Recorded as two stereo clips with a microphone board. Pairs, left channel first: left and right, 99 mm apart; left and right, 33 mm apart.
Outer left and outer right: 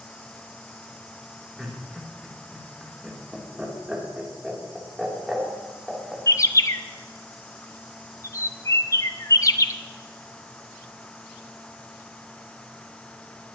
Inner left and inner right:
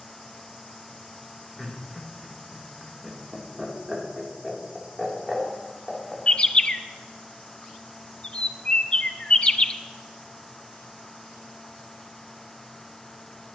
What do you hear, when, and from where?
1.6 s laughter: 5° right (ahead or behind), 3.5 m
6.3 s a bird: 35° left (ahead or behind), 0.5 m